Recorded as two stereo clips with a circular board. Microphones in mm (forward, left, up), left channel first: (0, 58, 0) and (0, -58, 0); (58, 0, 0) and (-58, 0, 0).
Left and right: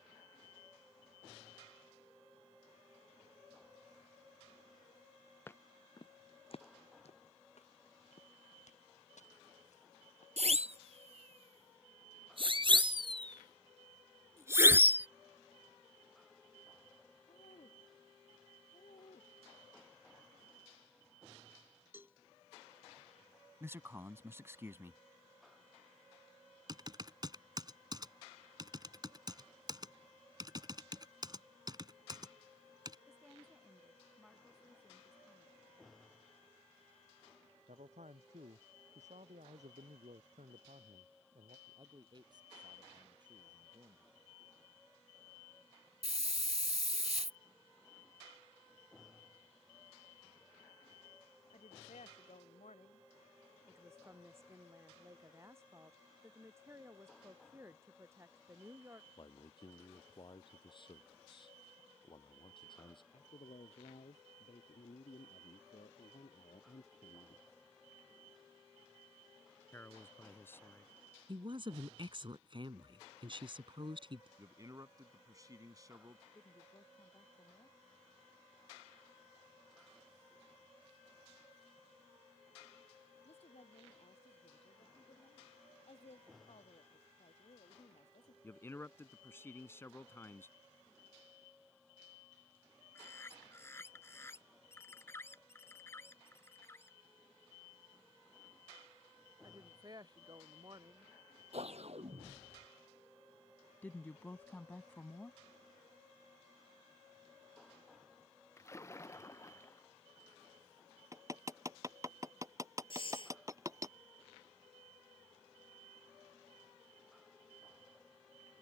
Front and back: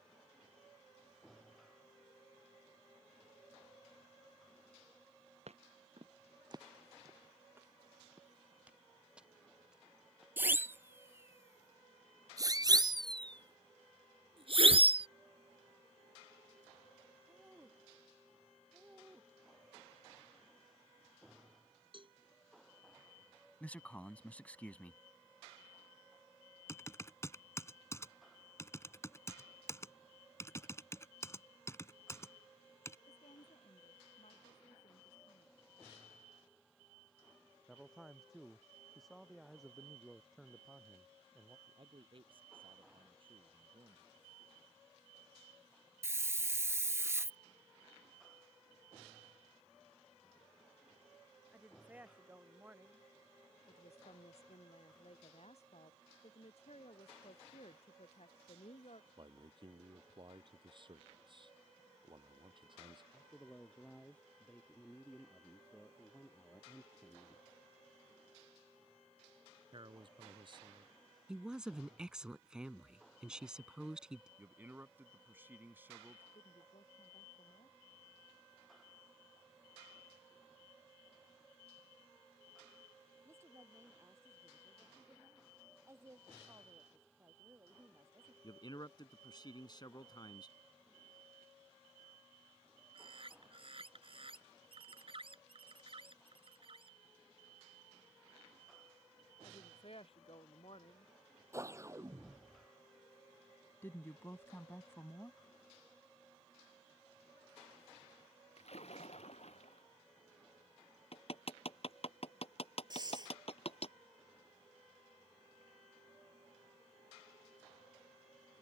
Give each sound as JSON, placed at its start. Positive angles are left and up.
{"t": 5.5, "sound": "footsteps", "azimuth_deg": 160}
{"t": 10.4, "sound": "a siren", "azimuth_deg": -110}
{"t": 17.3, "sound": "a woman speaking", "azimuth_deg": 105}
{"t": 21.9, "sound": "a cowbell", "azimuth_deg": -160}
{"t": 23.6, "sound": "a man speaking", "azimuth_deg": -60}
{"t": 26.7, "sound": "typing on a keyboard", "azimuth_deg": -55}
{"t": 33.1, "sound": "a woman speaking", "azimuth_deg": 0}
{"t": 37.7, "sound": "a man speaking", "azimuth_deg": -90}
{"t": 41.7, "sound": "a man speaking", "azimuth_deg": -140}
{"t": 46.0, "sound": "a hiss", "azimuth_deg": -115}
{"t": 51.5, "sound": "a woman speaking", "azimuth_deg": 105}
{"t": 53.7, "sound": "a woman speaking", "azimuth_deg": -25}
{"t": 59.2, "sound": "a man speaking", "azimuth_deg": 135}
{"t": 63.1, "sound": "a man speaking", "azimuth_deg": 75}
{"t": 69.7, "sound": "a man speaking", "azimuth_deg": 155}
{"t": 71.3, "sound": "a woman speaking", "azimuth_deg": -100}
{"t": 74.4, "sound": "a man speaking", "azimuth_deg": -120}
{"t": 76.3, "sound": "a woman speaking", "azimuth_deg": 30}
{"t": 83.2, "sound": "a woman speaking", "azimuth_deg": 115}
{"t": 88.4, "sound": "a man speaking", "azimuth_deg": 30}
{"t": 93.0, "sound": "a bird", "azimuth_deg": 155}
{"t": 99.4, "sound": "a woman speaking", "azimuth_deg": -35}
{"t": 101.5, "sound": "a whoosh", "azimuth_deg": -115}
{"t": 103.8, "sound": "a woman speaking", "azimuth_deg": 35}
{"t": 108.6, "sound": "a splash", "azimuth_deg": 25}
{"t": 111.1, "sound": "hammering", "azimuth_deg": -30}
{"t": 112.9, "sound": "breathing", "azimuth_deg": 130}